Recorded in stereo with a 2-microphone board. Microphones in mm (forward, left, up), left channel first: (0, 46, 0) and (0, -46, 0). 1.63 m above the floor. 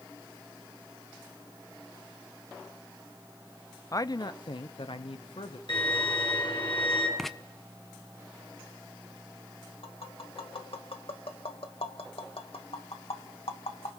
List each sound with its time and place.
3.9 s a man speaking: 35° left (ahead or behind), 0.7 m; by 5.6 s 75° left (ahead or behind), 1.7 m
5.7 s a violin: 60° left (ahead or behind), 7 m
7.2 s writing: centre (ahead or behind), 0.8 m
9.8 s tapping: 85° left, 1.8 m